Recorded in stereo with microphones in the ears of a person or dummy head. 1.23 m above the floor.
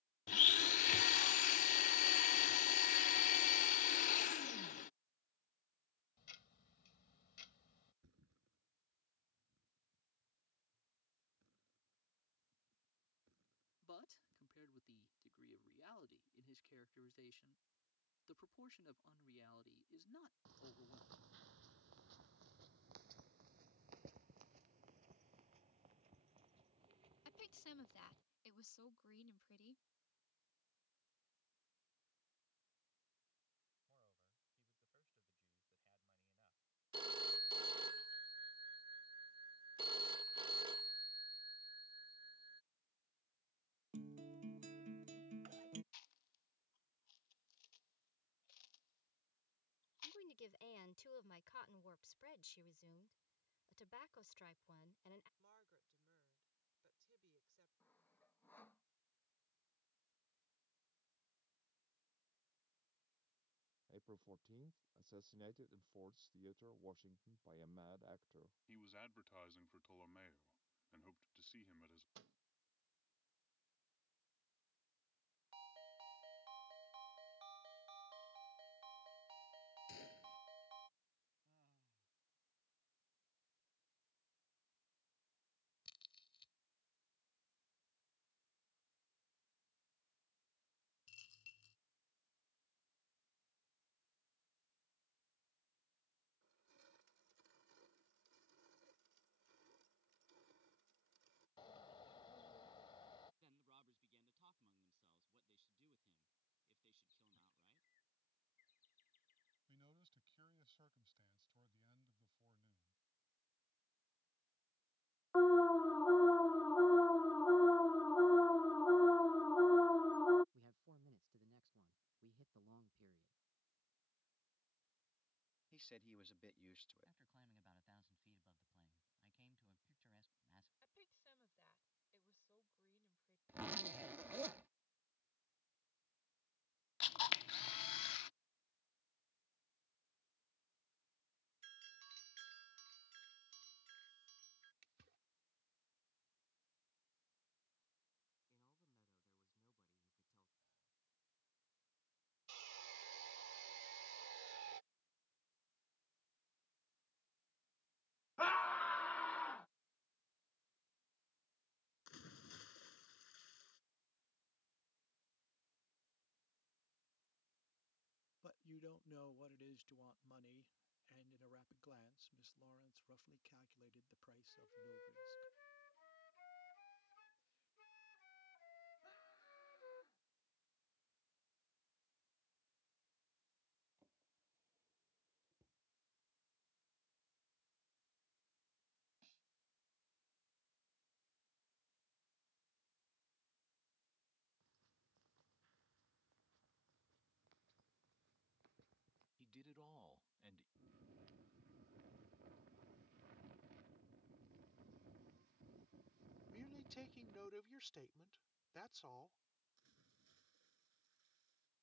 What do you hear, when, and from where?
0.3 s a blender: 40° left (ahead or behind)
6.2 s ticking: 50° left (ahead or behind)
8.0 s a thud: 85° right
13.8 s a man speaking: 80° left
20.4 s footsteps: 65° right (ahead or behind); by 28.2 s 30° right (ahead or behind)
27.2 s a woman speaking: 85° left
33.9 s a man speaking: 35° right (ahead or behind)
36.9 s a phone ringing: 25° right (ahead or behind)
43.9 s a guitar: 35° right (ahead or behind)
45.9 s chewing: 50° left (ahead or behind)
50.0 s a woman speaking: 55° left (ahead or behind)
55.4 s a woman speaking: 60° right (ahead or behind)
57.8 s sawing: 10° left (ahead or behind)
63.9 s a man speaking: 20° right (ahead or behind)
68.7 s a man speaking: 5° left (ahead or behind)
72.2 s a microwave: 65° right (ahead or behind)
75.5 s a ringtone: 25° right (ahead or behind)
79.9 s a gunshot: 75° left (ahead or behind)
81.5 s laughter: 45° right (ahead or behind)
85.8 s a crack: 30° left (ahead or behind)
91.1 s a dropped coin: 35° left (ahead or behind)
96.4 s crushing: 60° right (ahead or behind)
101.6 s a bird: 30° left (ahead or behind)
103.4 s a man speaking: 35° right (ahead or behind)
107.1 s a bird: 45° left (ahead or behind)
109.7 s a man speaking: 25° right (ahead or behind)
115.3 s an alarm: 10° left (ahead or behind)
120.5 s a man speaking: 80° right
125.7 s a man speaking: 10° left (ahead or behind)
127.0 s a man speaking: 5° right (ahead or behind)
130.8 s a woman speaking: 10° left (ahead or behind)
133.5 s a zipper: 10° right (ahead or behind)
137.0 s a camera shutter: 30° left (ahead or behind)
141.6 s a doorbell: 35° right (ahead or behind)
144.8 s a splash: 60° right (ahead or behind)
148.5 s a man speaking: 20° left (ahead or behind)
150.6 s whispering: 65° right (ahead or behind)
152.5 s sawing: 65° right (ahead or behind)
158.4 s a scream: 10° left (ahead or behind)
162.1 s a splash: 75° left (ahead or behind)
168.4 s a man speaking: 80° left
174.5 s a flute: 45° left (ahead or behind)
179.0 s a scream: 20° left (ahead or behind)
184.0 s a drawer: 10° right (ahead or behind)
189.2 s a snare drum: 40° right (ahead or behind)
194.6 s footsteps: 75° right (ahead or behind); by 199.3 s 55° right (ahead or behind)
199.4 s a man speaking: 5° right (ahead or behind)
200.8 s snoring: 40° right (ahead or behind)
206.5 s a man speaking: centre (ahead or behind)
209.8 s a splash: 90° right